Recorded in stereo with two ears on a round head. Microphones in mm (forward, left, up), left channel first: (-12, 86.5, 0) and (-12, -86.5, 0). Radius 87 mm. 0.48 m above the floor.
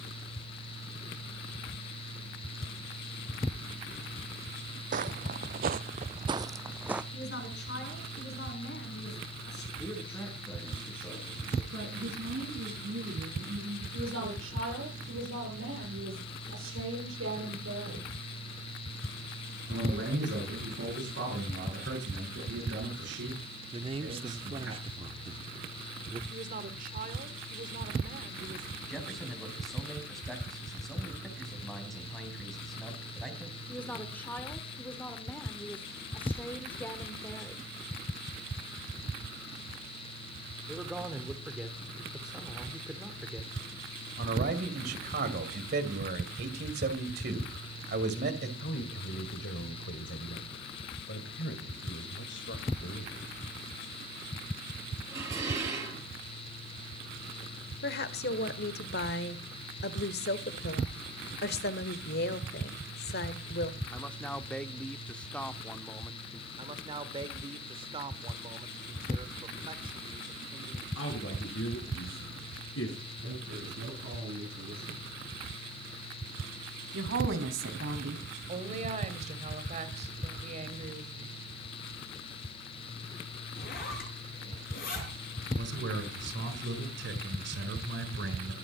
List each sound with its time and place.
4.9 s footsteps: 45° right (ahead or behind), 0.9 m; by 7.0 s 5° right (ahead or behind), 1.1 m
7.1 s a woman speaking: 60° left (ahead or behind), 6 m
9.8 s a man speaking: 5° left (ahead or behind), 4.5 m
11.7 s a woman speaking: 60° right (ahead or behind), 6 m
13.9 s a woman speaking: 80° right, 9 m
19.7 s a man speaking: 70° right (ahead or behind), 7.5 m
23.7 s a man speaking: 30° right (ahead or behind), 0.7 m
26.3 s a woman speaking: 50° right (ahead or behind), 1.8 m
28.9 s a man speaking: centre (ahead or behind), 4.5 m
33.7 s a woman speaking: 10° left (ahead or behind), 1.5 m
40.7 s a man speaking: 5° right (ahead or behind), 1.6 m
44.2 s a man speaking: 55° right (ahead or behind), 2.5 m
48.6 s a man speaking: 65° left (ahead or behind), 2 m
55.1 s dishes clattering: 15° right (ahead or behind), 6 m
57.8 s a woman speaking: 60° left (ahead or behind), 1.3 m
63.9 s a man speaking: 5° left (ahead or behind), 0.7 m
66.6 s a man speaking: 30° right (ahead or behind), 1.2 m
71.0 s a man speaking: 80° left, 8 m
73.2 s a man speaking: 80° right, 9.5 m
76.9 s a woman speaking: 75° right (ahead or behind), 3 m
78.5 s a woman speaking: 40° right (ahead or behind), 3 m
83.5 s a zipper: 50° left (ahead or behind), 6.5 m
85.5 s a man speaking: 75° right (ahead or behind), 4 m